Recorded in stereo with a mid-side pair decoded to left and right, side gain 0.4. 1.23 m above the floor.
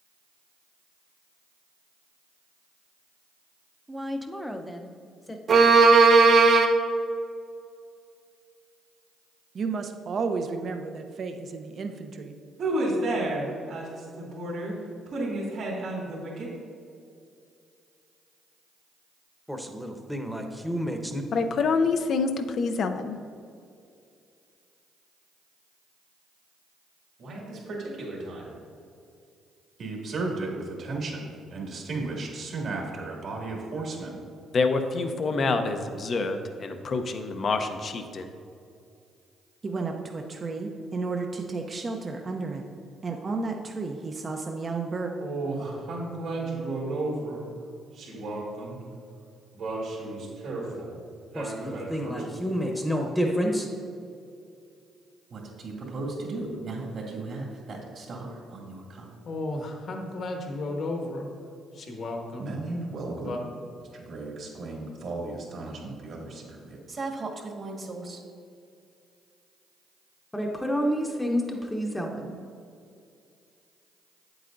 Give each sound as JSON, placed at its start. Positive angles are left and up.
{"t": 3.9, "sound": "a woman speaking", "azimuth_deg": -15, "distance_m": 0.6}
{"t": 5.5, "sound": "a violin", "azimuth_deg": -50, "distance_m": 0.7}
{"t": 9.6, "sound": "a woman speaking", "azimuth_deg": -50, "distance_m": 0.7}
{"t": 12.6, "sound": "a woman speaking", "azimuth_deg": -60, "distance_m": 2.5}
{"t": 19.5, "sound": "a man speaking", "azimuth_deg": 5, "distance_m": 1.0}
{"t": 21.3, "sound": "a woman speaking", "azimuth_deg": 65, "distance_m": 0.5}
{"t": 27.2, "sound": "a man speaking", "azimuth_deg": -65, "distance_m": 2.5}
{"t": 29.8, "sound": "a man speaking", "azimuth_deg": -60, "distance_m": 2.0}
{"t": 34.5, "sound": "a man speaking", "azimuth_deg": 55, "distance_m": 0.6}
{"t": 39.6, "sound": "a woman speaking", "azimuth_deg": -30, "distance_m": 0.6}
{"t": 45.2, "sound": "a man speaking", "azimuth_deg": -65, "distance_m": 3.0}
{"t": 51.4, "sound": "a man speaking", "azimuth_deg": 10, "distance_m": 1.0}
{"t": 55.3, "sound": "a man speaking", "azimuth_deg": -55, "distance_m": 2.5}
{"t": 59.2, "sound": "a man speaking", "azimuth_deg": 60, "distance_m": 1.2}
{"t": 62.4, "sound": "a man speaking", "azimuth_deg": -60, "distance_m": 2.5}
{"t": 66.9, "sound": "a woman speaking", "azimuth_deg": -40, "distance_m": 1.5}
{"t": 70.3, "sound": "a woman speaking", "azimuth_deg": 15, "distance_m": 0.9}